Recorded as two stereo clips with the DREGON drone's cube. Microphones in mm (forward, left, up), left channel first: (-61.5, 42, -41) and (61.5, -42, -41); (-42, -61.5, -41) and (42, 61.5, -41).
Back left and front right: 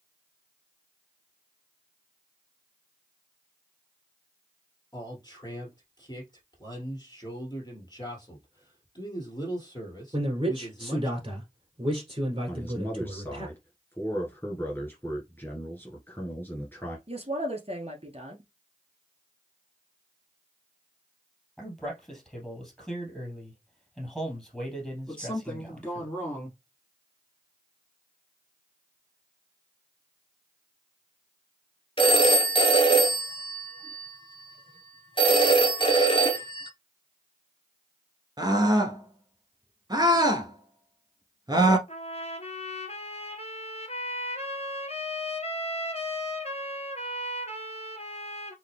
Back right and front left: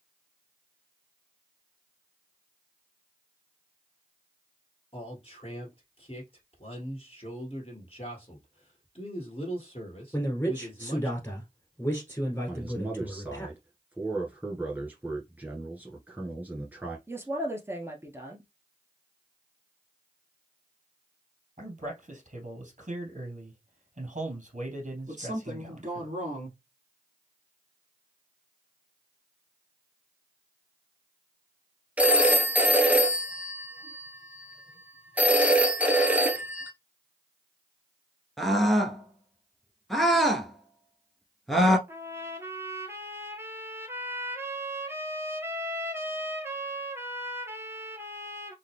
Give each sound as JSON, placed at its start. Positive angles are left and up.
{"t": 4.9, "sound": "a man speaking", "azimuth_deg": -160, "distance_m": 2.0}
{"t": 10.1, "sound": "a man speaking", "azimuth_deg": -60, "distance_m": 1.5}
{"t": 12.5, "sound": "a man speaking", "azimuth_deg": 105, "distance_m": 1.4}
{"t": 17.1, "sound": "a woman speaking", "azimuth_deg": -10, "distance_m": 1.6}
{"t": 21.6, "sound": "a man speaking", "azimuth_deg": 55, "distance_m": 3.0}
{"t": 25.1, "sound": "a woman speaking", "azimuth_deg": 65, "distance_m": 2.5}
{"t": 32.0, "sound": "a phone ringing", "azimuth_deg": 130, "distance_m": 1.0}
{"t": 38.4, "sound": "a scream", "azimuth_deg": -35, "distance_m": 1.2}
{"t": 41.9, "sound": "a trumpet", "azimuth_deg": 125, "distance_m": 1.0}